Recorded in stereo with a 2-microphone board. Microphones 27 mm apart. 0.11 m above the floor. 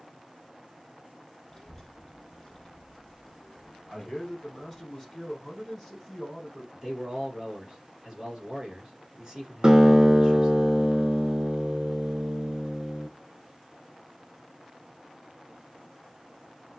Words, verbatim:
I hear that the master will scale one hundred sixty odd of the... They were all rowers, as well as warriors. You see from his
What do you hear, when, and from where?
1.5 s a child speaking: 15° left (ahead or behind), 1.1 m
3.9 s a man speaking: 20° left (ahead or behind), 2.0 m
6.7 s a man speaking: 25° right (ahead or behind), 1.8 m
9.6 s a guitar: 30° right (ahead or behind), 0.6 m